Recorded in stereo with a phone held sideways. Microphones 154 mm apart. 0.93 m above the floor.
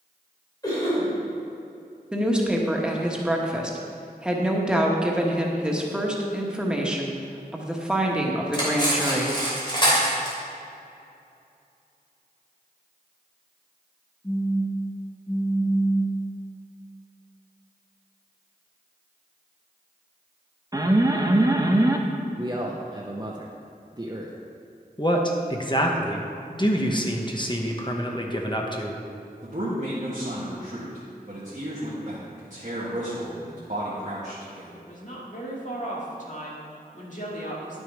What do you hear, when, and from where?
0.6 s a cough: 25° left (ahead or behind), 3.5 m
2.1 s a woman speaking: 5° right (ahead or behind), 1.2 m
8.5 s cutlery clinking: 30° left (ahead or behind), 2.5 m
14.2 s a phone buzzing: 20° left (ahead or behind), 1.0 m
20.7 s an alarm: 20° right (ahead or behind), 0.7 m
22.4 s a man speaking: 30° right (ahead or behind), 0.7 m
25.0 s a man speaking: 30° left (ahead or behind), 0.9 m
29.4 s a man speaking: 50° right (ahead or behind), 1.7 m
34.9 s a woman speaking: 50° left (ahead or behind), 2 m